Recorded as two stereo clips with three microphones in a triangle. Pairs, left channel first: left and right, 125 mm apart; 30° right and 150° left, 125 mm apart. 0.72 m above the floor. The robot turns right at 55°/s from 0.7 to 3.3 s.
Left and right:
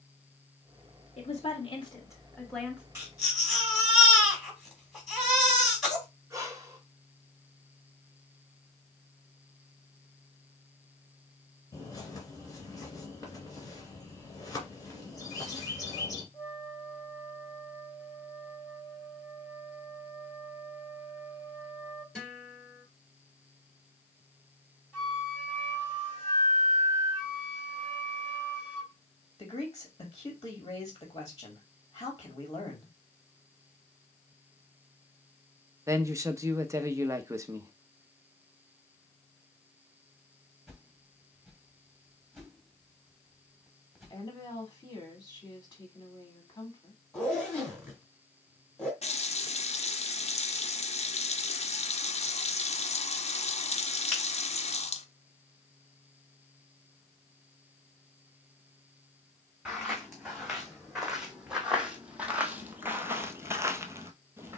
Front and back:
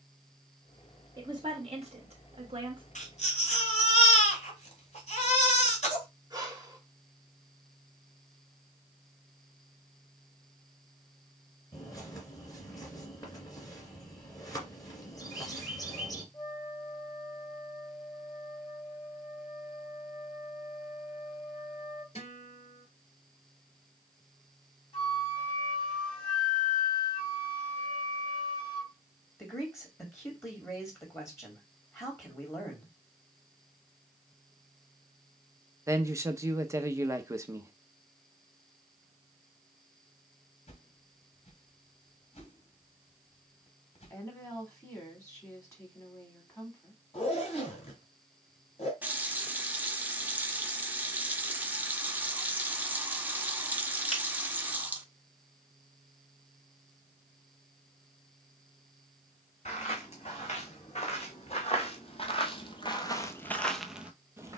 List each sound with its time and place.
1.2 s a woman speaking: 100° left, 1.9 m; by 2.8 s 170° right, 1.9 m
3.0 s a baby crying: 20° right, 2.5 m; by 6.1 s straight ahead, 2.5 m
6.3 s breathing: 155° right, 2 m
11.7 s a bird: 30° left, 2 m
16.3 s a flute: 30° left, 2 m
22.1 s a guitar: 5° left, 3.5 m
24.9 s a flute: 15° left, 3.5 m
29.4 s a man speaking: 35° left, 2.0 m
35.9 s a man speaking: 150° right, 0.8 m
40.7 s a whoosh: straight ahead, 2.5 m
44.1 s a woman speaking: 35° left, 2.5 m
47.1 s a zipper: 5° left, 2.5 m
49.0 s a running tap: 75° left, 0.7 m
54.1 s a finger snap: 5° left, 3.5 m
59.6 s footsteps: straight ahead, 2.5 m; by 64.6 s 155° right, 0.9 m